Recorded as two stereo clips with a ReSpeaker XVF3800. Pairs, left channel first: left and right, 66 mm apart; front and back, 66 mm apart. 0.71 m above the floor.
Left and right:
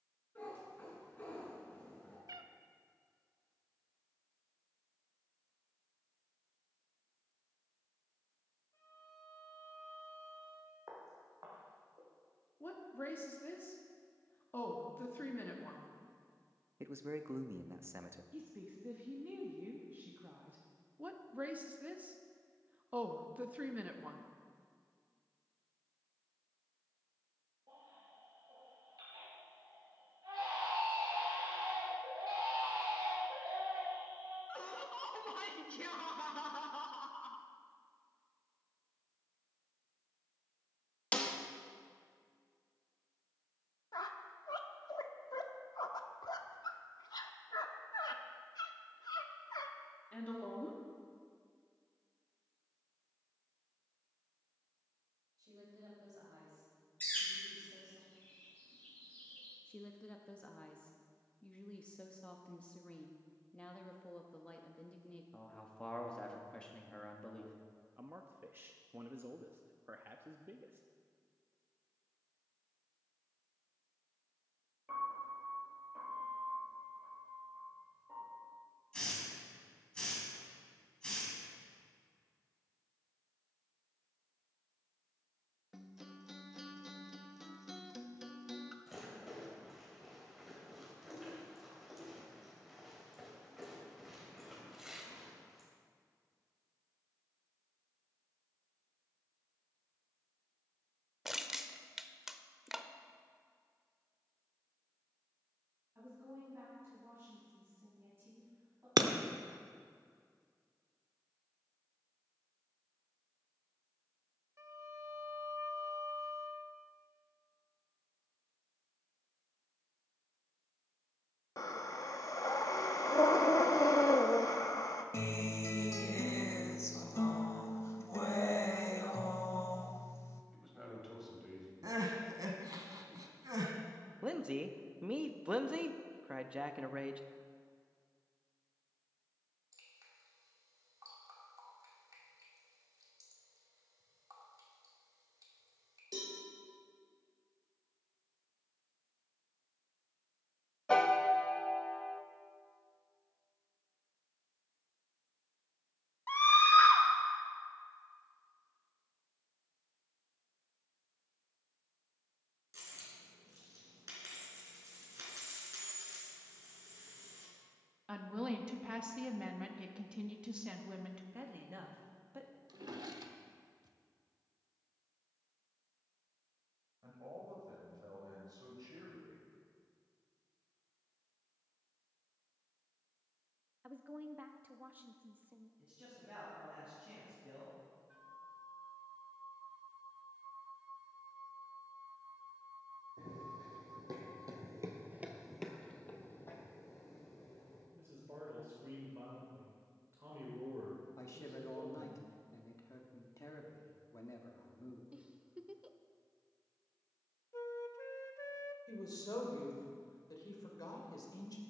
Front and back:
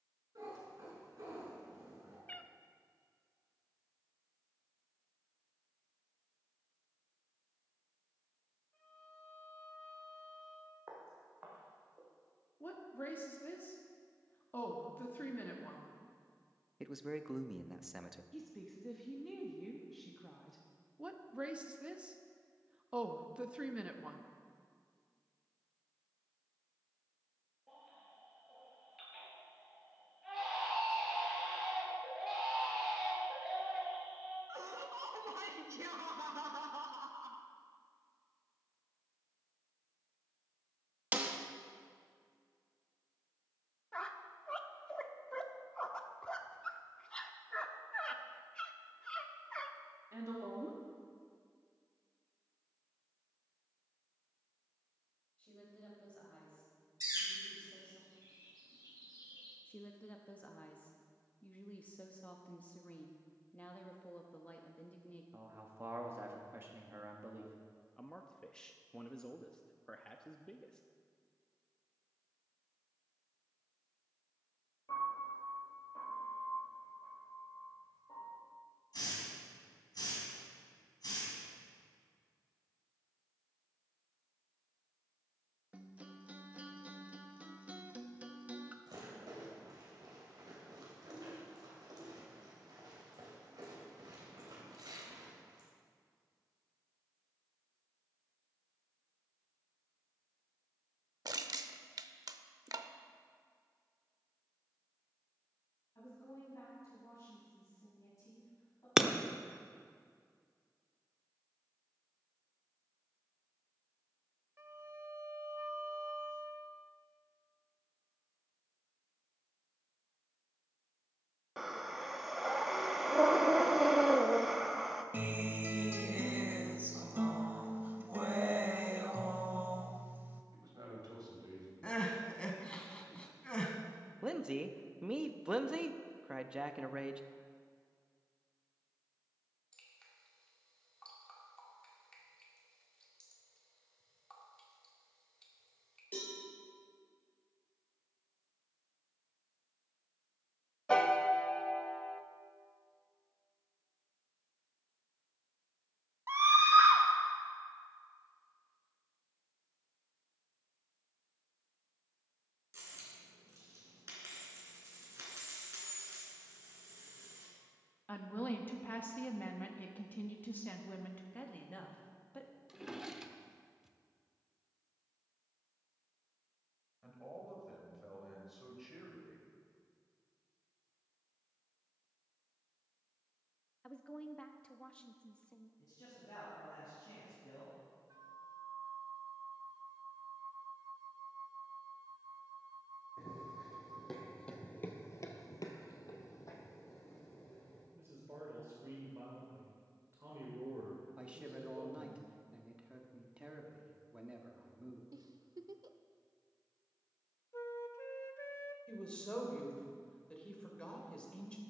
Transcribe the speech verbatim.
What race is this? Oh, the three minute one. It was very gloomy in that cemetery. He speaks as if he knew you, she cried. What race is this? Oh, the three minute one. Oh my god! And alone? She lifted up those eyes, usually so soft. She lifted up those eyes, usually so soft and serene. Now they were full of the light of indignation. Oh, how far was I from questioning her unbelief? A marked fish, one of his oldest, perhaps his biggest. I was going back to Washington State Yetive, but It's a long way home. It was not until some days Flimsy? Me, flimsy? Cried Jack in a rage. Unwilling to pass the amendment, it continued to send women to badly enough, but and all of them fell in so cheerily. I was going back to Washington State. It's just about our last chance, Bill. Missus Bartle screamed violently. Tommy roared. I shivered all night, and it hurt me terribly whenever I moved. He was so beautiful that he forgot his ancient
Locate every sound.
0.3 s a cat meowing: 150° left, 4.5 m
2.3 s a cat meowing: 70° right, 0.5 m
8.7 s a violin: 65° left, 3.5 m
10.9 s footsteps: 130° right, 3 m; by 12.1 s 110° right, 3.5 m
12.6 s a woman speaking: 45° left, 1.5 m
16.8 s a man speaking: 100° right, 0.6 m
18.3 s a woman speaking: 90° right, 1.1 m
21.0 s a woman speaking: 125° right, 0.8 m
27.7 s a baby crying: 95° right, 4.5 m
34.5 s laughter: 155° left, 1.0 m
41.1 s a snare drum: 140° left, 0.9 m
43.9 s a squeak: 75° left, 0.7 m
50.1 s a woman speaking: 150° left, 1.3 m
55.4 s a woman speaking: 75° right, 4 m
57.0 s a bird: 155° left, 4 m
59.6 s a woman speaking: 35° left, 0.8 m
65.3 s a man speaking: 160° left, 1.1 m
68.0 s a man speaking: 70° right, 0.5 m
74.9 s a piano: 25° right, 4.5 m
78.9 s a hiss: 15° left, 3 m
85.7 s a guitar: 165° right, 0.8 m
88.9 s a rattle: 175° right, 3 m
94.7 s tearing paper: 170° right, 1.5 m
101.2 s crushing: 175° right, 0.6 m
106.0 s a woman speaking: 35° right, 5.5 m
109.0 s breaking glass: 100° right, 0.7 m
114.6 s a violin: 130° right, 0.8 m
121.6 s breathing: 95° left, 0.7 m
125.1 s a guitar: 125° left, 0.7 m
130.5 s a man speaking: 175° right, 3.5 m
131.8 s crying: 75° right, 1.3 m
134.2 s a man speaking: 130° right, 0.6 m
139.7 s dripping: 75° right, 2 m
146.1 s a cowbell: 65° right, 4 m
150.9 s a piano: 40° left, 0.7 m
156.3 s a scream: 140° left, 1.6 m
162.7 s a dropped coin: 130° right, 3.5 m
168.1 s a woman speaking: 30° right, 1.1 m
171.3 s a woman speaking: 55° right, 1.2 m
172.7 s a drawer: 100° right, 0.8 m
177.0 s a man speaking: 95° right, 3 m
183.8 s a woman speaking: 60° right, 0.8 m
185.8 s a man speaking: 20° right, 4 m
188.1 s a flute: 165° right, 1.7 m
193.2 s running footsteps: 100° right, 3 m; by 197.8 s 50° left, 3.5 m
197.9 s a man speaking: 135° right, 2 m
201.2 s a man speaking: 110° left, 1.4 m
205.1 s a giggle: 160° right, 0.6 m
207.5 s a flute: 45° left, 0.6 m
208.9 s a woman speaking: 75° left, 2 m